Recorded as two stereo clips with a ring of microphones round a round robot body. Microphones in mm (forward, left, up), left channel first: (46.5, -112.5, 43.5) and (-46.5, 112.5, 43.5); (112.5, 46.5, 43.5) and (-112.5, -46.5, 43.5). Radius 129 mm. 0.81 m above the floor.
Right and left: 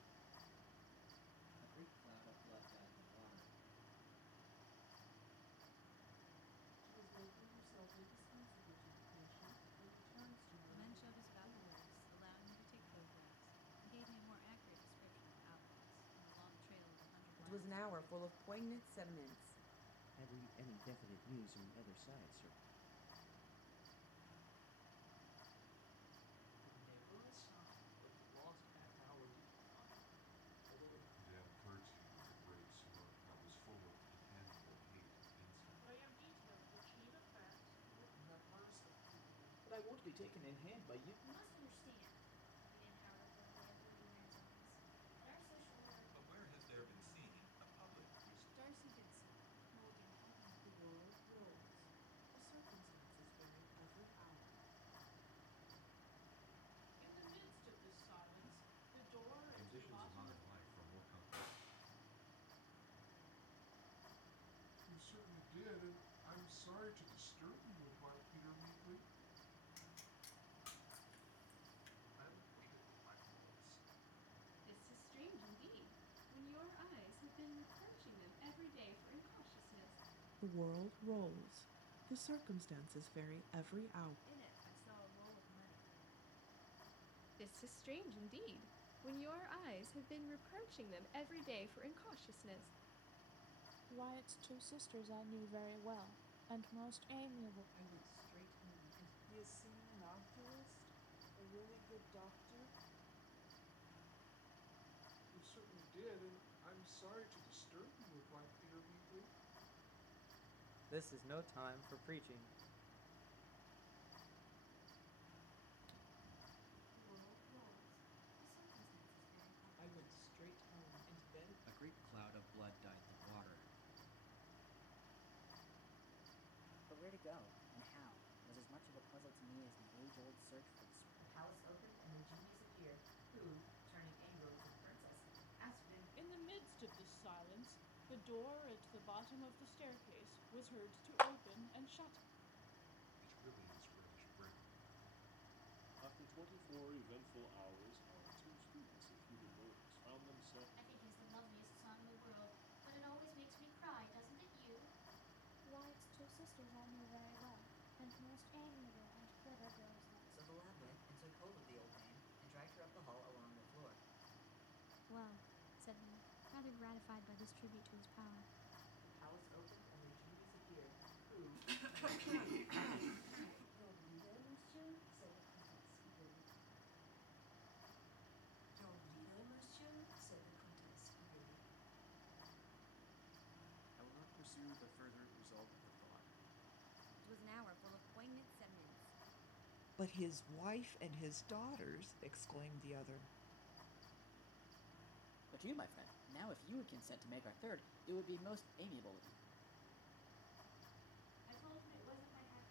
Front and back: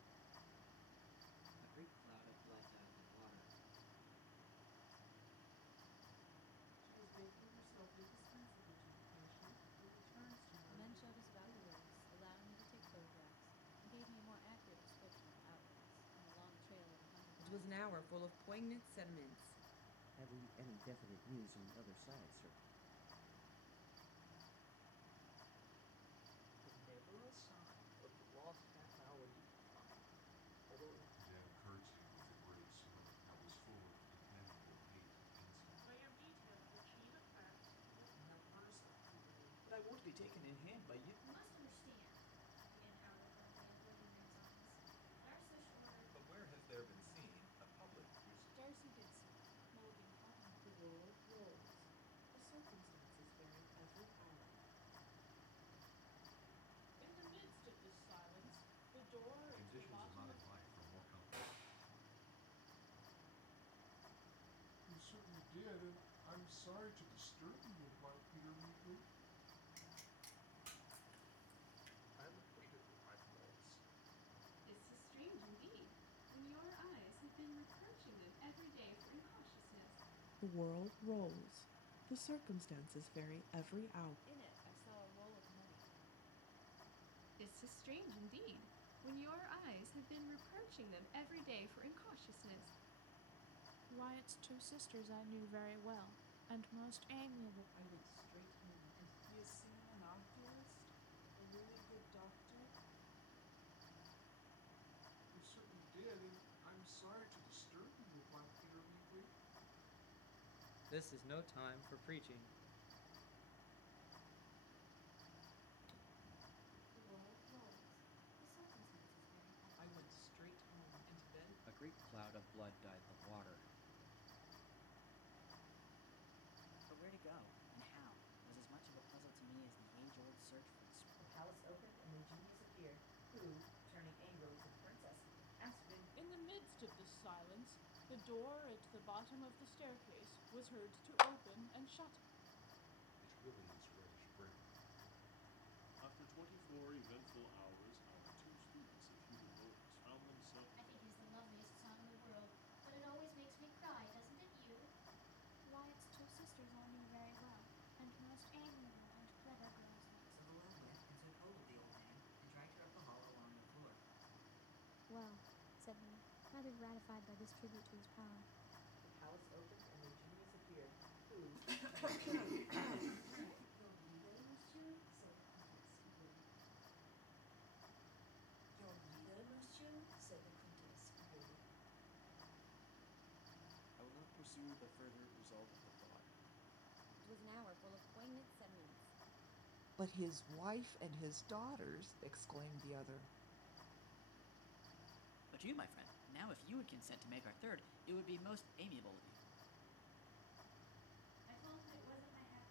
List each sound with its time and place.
1.6 s a man speaking: 175° right, 8.5 m
6.8 s a woman speaking: 175° right, 5.5 m
10.7 s a woman speaking: 50° right, 1.2 m
17.4 s a woman speaking: 5° left, 1.2 m
20.2 s a man speaking: 85° right, 0.7 m
26.6 s a man speaking: 80° right, 2.5 m
31.2 s a man speaking: 150° right, 7.5 m
35.8 s a woman speaking: 165° right, 6.5 m
38.1 s a woman speaking: 175° right, 4.5 m
39.7 s a man speaking: 5° left, 2 m
41.2 s a woman speaking: 130° right, 5 m
46.1 s a man speaking: 120° left, 5 m
48.5 s a woman speaking: 135° left, 1.6 m
50.6 s a woman speaking: 145° left, 3 m
57.0 s a woman speaking: 135° left, 4 m
59.5 s a man speaking: straight behind, 6.5 m
61.3 s a gunshot: 100° right, 4 m
64.9 s a man speaking: 135° left, 5 m
69.8 s a pop: 100° right, 3 m
72.2 s a man speaking: 110° left, 3.5 m
74.7 s a woman speaking: 175° left, 8 m
80.4 s a woman speaking: 75° left, 0.7 m
84.3 s a woman speaking: 40° right, 1.8 m
87.4 s a woman speaking: 160° right, 1.1 m
93.9 s a woman speaking: straight behind, 0.7 m
97.7 s a woman speaking: 170° left, 7 m
99.3 s a woman speaking: 20° left, 2 m
105.3 s a man speaking: 160° right, 3.5 m
110.9 s a man speaking: 35° left, 0.9 m
115.6 s chewing: 105° left, 1.0 m
116.9 s a woman speaking: 125° left, 6.5 m
119.8 s a woman speaking: 5° right, 2.5 m
121.7 s a man speaking: 110° left, 1.2 m
126.9 s a man speaking: 15° left, 1.2 m
131.2 s a man speaking: 145° left, 3.5 m
136.2 s a woman speaking: 30° right, 1.1 m
141.2 s a clap: 15° left, 0.6 m
143.2 s a man speaking: 95° left, 2.5 m
146.0 s a man speaking: 45° left, 2 m
150.8 s a woman speaking: 145° left, 7 m
155.7 s a woman speaking: 10° left, 1.5 m
160.3 s a man speaking: 160° right, 4 m
165.1 s a woman speaking: 55° right, 0.7 m
169.0 s a man speaking: 100° right, 2.5 m
171.6 s throat clearing: 125° left, 1.9 m
173.7 s a woman speaking: 150° right, 4.5 m
178.7 s a woman speaking: 95° right, 3.5 m
184.0 s a man speaking: 40° right, 1.2 m
187.2 s a woman speaking: 130° left, 0.8 m
190.0 s a woman speaking: 100° right, 0.6 m
195.5 s a man speaking: 5° left, 1.1 m
201.5 s a woman speaking: 105° right, 5.5 m